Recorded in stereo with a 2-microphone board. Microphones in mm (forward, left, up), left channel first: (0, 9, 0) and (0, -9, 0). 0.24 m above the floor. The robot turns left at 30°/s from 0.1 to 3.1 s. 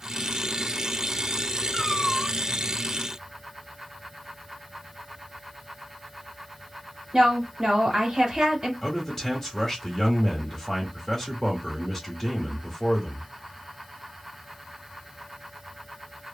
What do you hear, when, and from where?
1.7 s a cat meowing: 45° left (ahead or behind), 1.8 m; by 2.4 s 25° left (ahead or behind), 1.8 m
7.1 s a woman speaking: 25° right (ahead or behind), 1.2 m
8.8 s a man speaking: 20° left (ahead or behind), 1.3 m